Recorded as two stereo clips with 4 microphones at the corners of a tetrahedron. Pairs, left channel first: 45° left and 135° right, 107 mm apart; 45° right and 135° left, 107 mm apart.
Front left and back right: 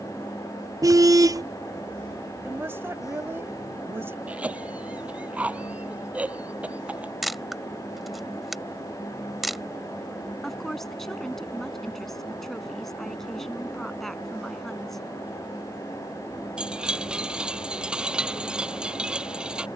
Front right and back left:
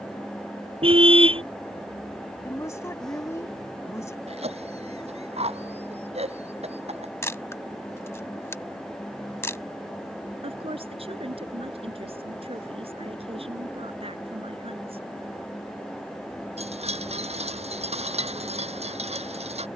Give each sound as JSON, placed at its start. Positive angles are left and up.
{"t": 0.8, "sound": "a car horn", "azimuth_deg": 170}
{"t": 2.5, "sound": "a woman speaking", "azimuth_deg": -85}
{"t": 4.3, "sound": "a cough", "azimuth_deg": 150}
{"t": 7.2, "sound": "a camera shutter", "azimuth_deg": -45}
{"t": 10.4, "sound": "a woman speaking", "azimuth_deg": 130}
{"t": 16.6, "sound": "a chime", "azimuth_deg": 145}